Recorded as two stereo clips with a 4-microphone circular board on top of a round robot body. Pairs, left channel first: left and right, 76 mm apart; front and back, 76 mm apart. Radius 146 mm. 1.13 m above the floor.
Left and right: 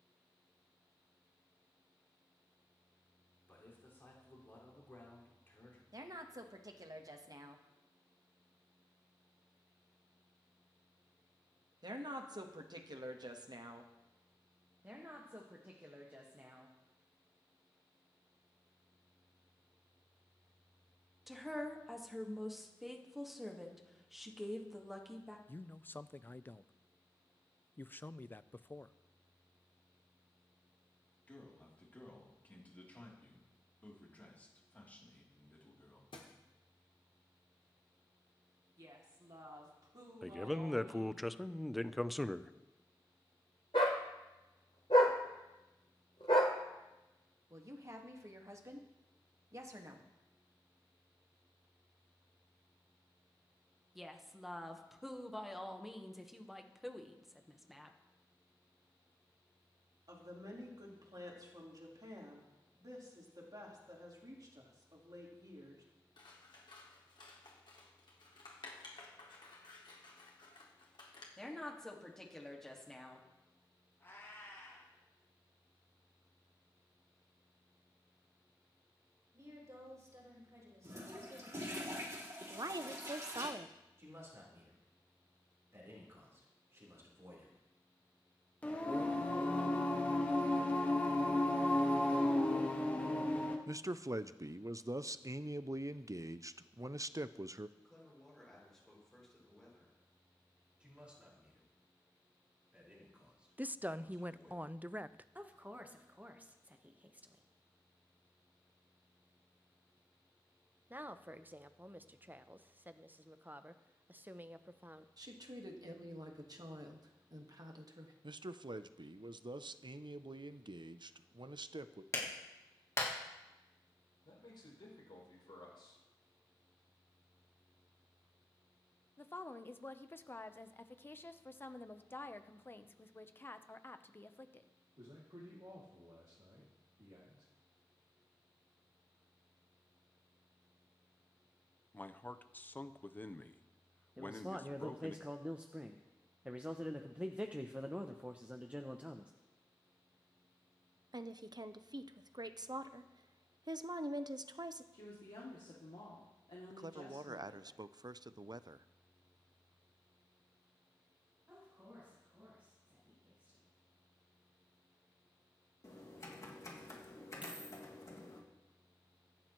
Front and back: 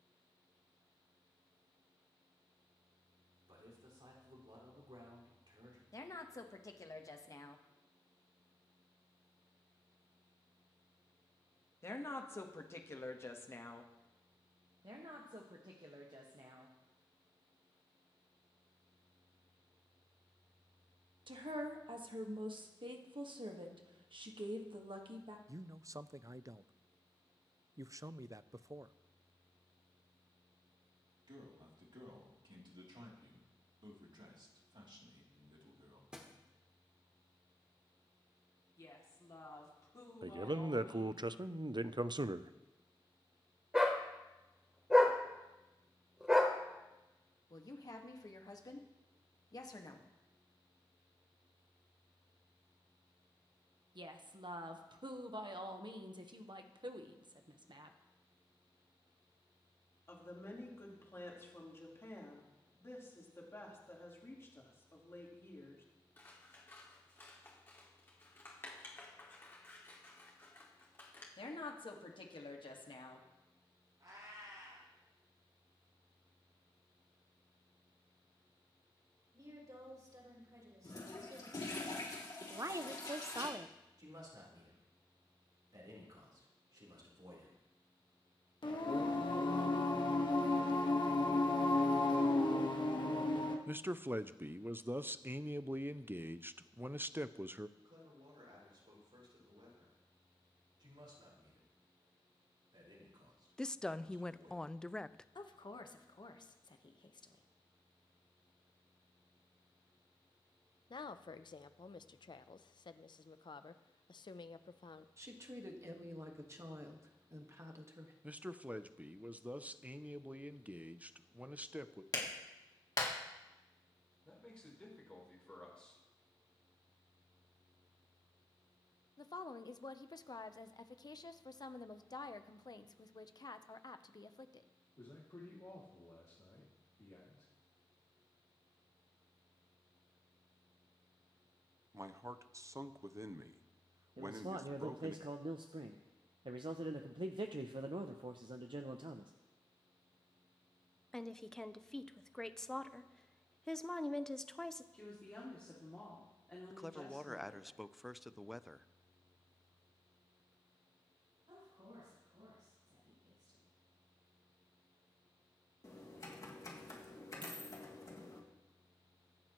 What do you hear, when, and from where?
3.5 s a man speaking: 150° left, 5 m
5.9 s a woman speaking: 50° right, 1.2 m
11.8 s a woman speaking: 60° right, 1.4 m
14.8 s a woman speaking: 155° right, 1.7 m
21.3 s a woman speaking: straight behind, 1.8 m
25.5 s a man speaking: 145° left, 0.6 m
31.3 s a man speaking: 160° left, 3 m
36.1 s a thud: 100° left, 1.2 m
38.8 s a woman speaking: 50° right, 2.5 m
40.2 s a man speaking: straight behind, 0.7 m
43.7 s a dog barking: 100° left, 0.9 m
47.5 s a woman speaking: 40° right, 1.8 m
54.0 s a woman speaking: straight behind, 1.3 m
60.1 s a woman speaking: 55° right, 4 m
66.2 s scissors: 65° left, 2 m
71.4 s a woman speaking: 5° left, 2.0 m
74.0 s a cat meowing: 150° left, 6 m
79.3 s a woman speaking: 140° right, 4 m
80.8 s a toilet flushing: 40° right, 3 m
82.5 s a woman speaking: 130° right, 0.6 m
84.0 s a man speaking: 145° right, 4 m
88.6 s singing: 20° left, 1.7 m
93.7 s a man speaking: 125° right, 0.6 m
97.8 s a man speaking: 175° left, 6 m
100.8 s a man speaking: 165° right, 5.5 m
103.6 s a woman speaking: 65° right, 0.6 m
105.3 s a woman speaking: 20° right, 1.3 m
110.9 s a woman speaking: 25° right, 0.7 m
115.2 s a woman speaking: 125° right, 1.7 m
118.2 s a man speaking: 110° right, 0.6 m
122.1 s a clap: 35° left, 3 m
124.2 s a man speaking: 75° left, 6.5 m
129.2 s a woman speaking: 30° left, 0.9 m
135.0 s a man speaking: 50° right, 2.5 m
141.9 s a man speaking: 145° left, 0.9 m
144.2 s a man speaking: 165° right, 0.6 m
151.1 s a woman speaking: 85° right, 0.9 m
154.9 s a woman speaking: 75° left, 2.5 m
156.7 s a man speaking: 95° right, 0.6 m
161.5 s a woman speaking: 160° right, 9.5 m
165.8 s typing on a keyboard: 45° left, 2.5 m
167.4 s a dropped coin: 165° right, 4.5 m